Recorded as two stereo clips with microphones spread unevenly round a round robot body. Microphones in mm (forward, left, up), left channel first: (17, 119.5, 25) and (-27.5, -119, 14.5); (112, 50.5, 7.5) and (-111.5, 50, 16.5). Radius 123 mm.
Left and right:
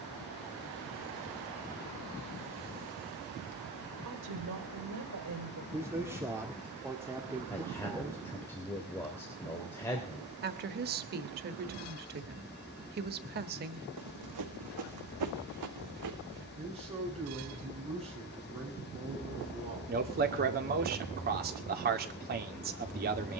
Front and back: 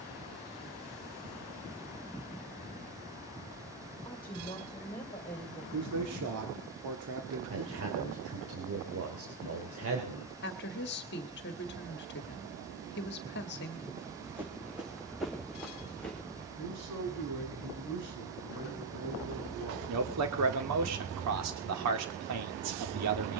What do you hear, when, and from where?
4.0 s a woman speaking: 85° right, 3.5 m
5.7 s a man speaking: straight behind, 1.9 m
7.5 s a man speaking: 160° left, 3 m
10.4 s a woman speaking: 50° right, 1.3 m
14.0 s running footsteps: 105° right, 2 m; by 16.5 s 85° right, 3 m
16.6 s a man speaking: 165° right, 8 m
19.9 s a man speaking: 155° right, 2 m